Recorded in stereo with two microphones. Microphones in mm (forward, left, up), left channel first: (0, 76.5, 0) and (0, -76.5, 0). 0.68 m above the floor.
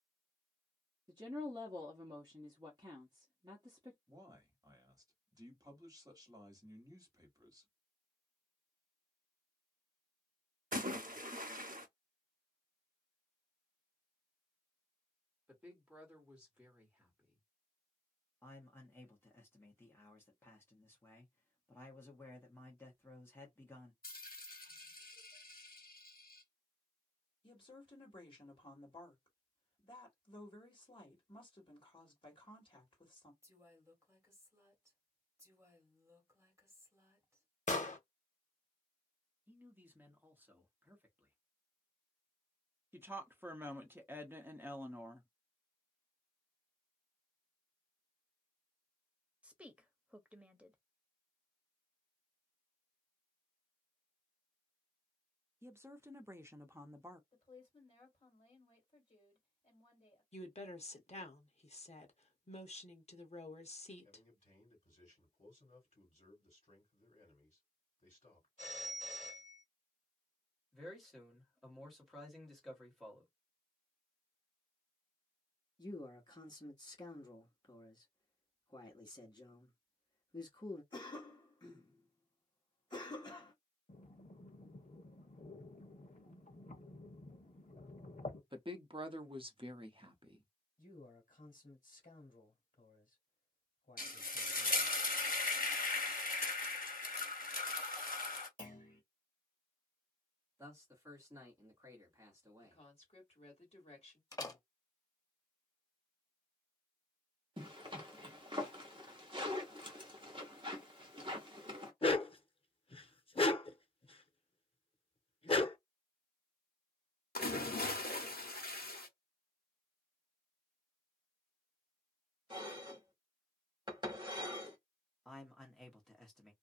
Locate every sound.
1.1 s a woman speaking: 30° right (ahead or behind), 0.9 m
4.1 s a man speaking: 25° right (ahead or behind), 1.4 m
10.7 s a splash: 65° right (ahead or behind), 0.6 m
15.5 s a woman speaking: 10° right (ahead or behind), 1.6 m
18.4 s a man speaking: 15° left (ahead or behind), 1.0 m
24.0 s a dropped coin: 75° left (ahead or behind), 0.8 m
27.4 s a woman speaking: 35° left (ahead or behind), 1.8 m
33.4 s a woman speaking: 20° right (ahead or behind), 1.6 m
37.7 s an explosion: 55° left (ahead or behind), 0.6 m
39.5 s a man speaking: 10° right (ahead or behind), 1.1 m
42.9 s a woman speaking: 15° right (ahead or behind), 0.7 m
49.4 s a woman speaking: 10° right (ahead or behind), 0.6 m
55.6 s a woman speaking: 15° right (ahead or behind), 0.5 m
57.3 s a woman speaking: 40° left (ahead or behind), 1.8 m
60.3 s a woman speaking: 45° left (ahead or behind), 0.8 m
64.0 s a man speaking: 45° left (ahead or behind), 1.9 m
68.6 s a phone ringing: 50° left (ahead or behind), 1.9 m
70.7 s a man speaking: centre (ahead or behind), 1.7 m
75.8 s a man speaking: 30° left (ahead or behind), 1.4 m
80.9 s a cough: 30° left (ahead or behind), 1.3 m
83.9 s breathing: 55° left (ahead or behind), 0.8 m
88.5 s a woman speaking: 35° right (ahead or behind), 0.6 m
90.8 s a man speaking: 60° left (ahead or behind), 1.3 m
94.0 s frying: 65° left (ahead or behind), 0.8 m
98.6 s a clunk: 55° left (ahead or behind), 1.3 m
100.6 s a man speaking: 20° right (ahead or behind), 2.0 m
102.6 s a woman speaking: 40° left (ahead or behind), 1.8 m
104.3 s a door slam: 25° left (ahead or behind), 0.6 m
107.6 s a zipper: 35° right (ahead or behind), 1.0 m
112.0 s a dog barking: 40° left (ahead or behind), 0.5 m
117.3 s a splash: 90° left, 0.9 m
122.5 s dishes clattering: 30° right (ahead or behind), 1.3 m
125.2 s a man speaking: 5° left (ahead or behind), 0.9 m